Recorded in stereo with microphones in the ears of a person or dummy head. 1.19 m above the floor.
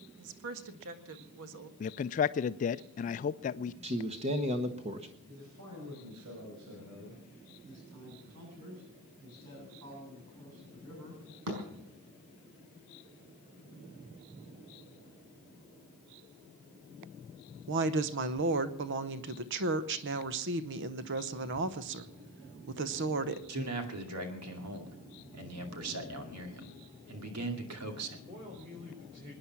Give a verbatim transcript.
His first objective was a... We have contracted a debt, and I hope that we... She was standing on the porch. He's a fine-looking fellow, said another. This time hunters, instead of following the course of the river. Why does my lord, belonging to the church, now receive me in the dress of an officer, with a sword? Soon after the dragon came home, and the emperor sat down near him, and began to coax him.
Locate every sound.
0.2 s a woman speaking: 65° right (ahead or behind), 1.6 m
1.8 s a man speaking: 40° left (ahead or behind), 0.5 m
3.8 s a man speaking: 30° right (ahead or behind), 1.2 m
5.3 s a man speaking: 85° right, 5.5 m
7.6 s a man speaking: 85° right, 9 m
11.5 s a thud: 75° right (ahead or behind), 5 m
17.7 s a woman speaking: 55° right (ahead or behind), 1.0 m
23.5 s a man speaking: 85° right, 2.5 m
28.3 s a man speaking: 30° right (ahead or behind), 4.5 m